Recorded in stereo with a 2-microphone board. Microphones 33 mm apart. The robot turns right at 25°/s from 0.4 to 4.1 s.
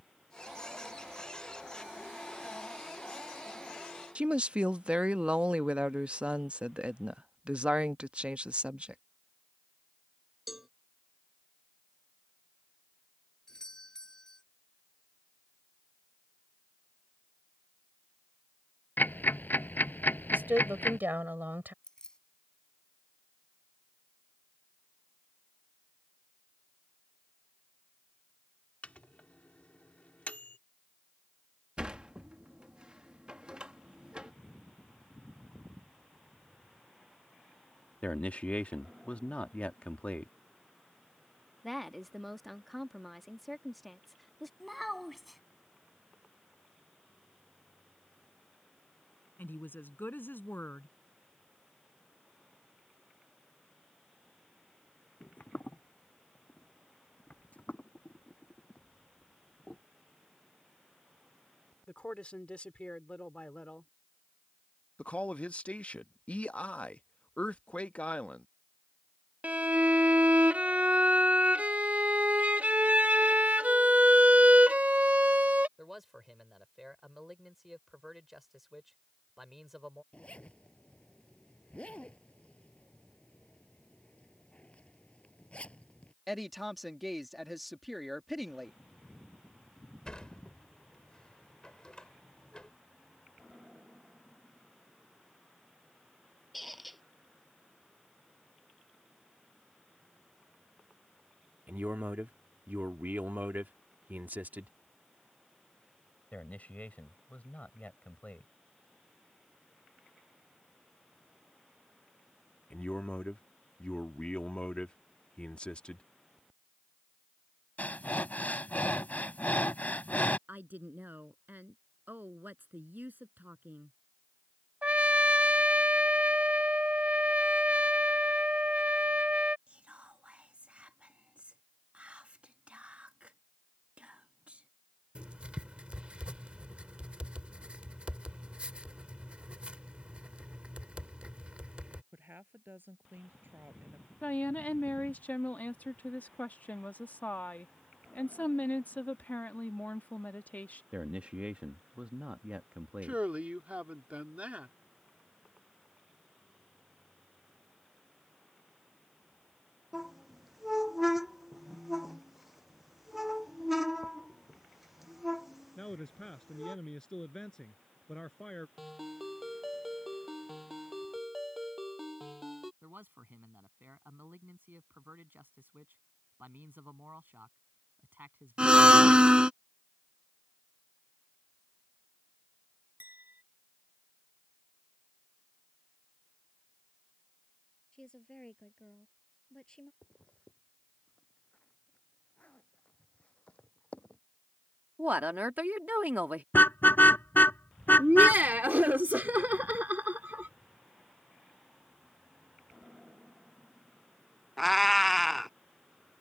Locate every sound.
4.2 s a woman speaking: 40° right (ahead or behind)
10.5 s a cowbell: 5° right (ahead or behind)
13.5 s a doorbell: 20° left (ahead or behind)
19.0 s ticking: 75° left (ahead or behind)
20.3 s a woman speaking: 75° right (ahead or behind)
21.8 s keys jangling: 25° left (ahead or behind)
28.8 s a microwave: 50° left (ahead or behind)
31.8 s a sliding door: 30° right (ahead or behind)
38.0 s a man speaking: 45° left (ahead or behind)
41.6 s a woman speaking: centre (ahead or behind)
44.6 s a child speaking: centre (ahead or behind)
49.4 s a woman speaking: 80° left
55.2 s footsteps: 60° left (ahead or behind); by 59.8 s 25° left (ahead or behind)
61.9 s a man speaking: 35° left (ahead or behind)
65.0 s a man speaking: 40° left (ahead or behind)
69.4 s a violin: 50° right (ahead or behind)
75.8 s a man speaking: 5° right (ahead or behind)
80.1 s a zipper: 40° left (ahead or behind)
86.3 s a woman speaking: 5° right (ahead or behind)
90.0 s a sliding door: 30° left (ahead or behind)
96.5 s a squeak: 5° right (ahead or behind)
101.7 s a man speaking: 60° right (ahead or behind)
106.3 s a man speaking: 50° left (ahead or behind)
112.7 s a man speaking: 35° left (ahead or behind)
117.8 s breathing: 60° left (ahead or behind)
120.5 s a woman speaking: 70° right (ahead or behind)
124.8 s a trumpet: 45° right (ahead or behind)
129.7 s whispering: 40° right (ahead or behind)
135.2 s writing: 35° right (ahead or behind)
142.1 s a woman speaking: 80° right
144.2 s a woman speaking: 50° left (ahead or behind)
150.9 s a man speaking: 40° right (ahead or behind)
153.0 s a man speaking: 45° right (ahead or behind)
159.9 s a squeak: 5° right (ahead or behind)
165.8 s a man speaking: 20° left (ahead or behind)
168.8 s a ringtone: 5° right (ahead or behind)
172.8 s a man speaking: 75° right (ahead or behind)
178.6 s a blender: 30° right (ahead or behind)
183.0 s a clink: 85° right
187.9 s a woman speaking: 25° left (ahead or behind)
190.0 s a zipper: 45° left (ahead or behind)
195.0 s a woman speaking: 60° right (ahead or behind)
196.5 s a car horn: 80° left
198.0 s laughter: 70° right (ahead or behind)
204.6 s a cat meowing: centre (ahead or behind)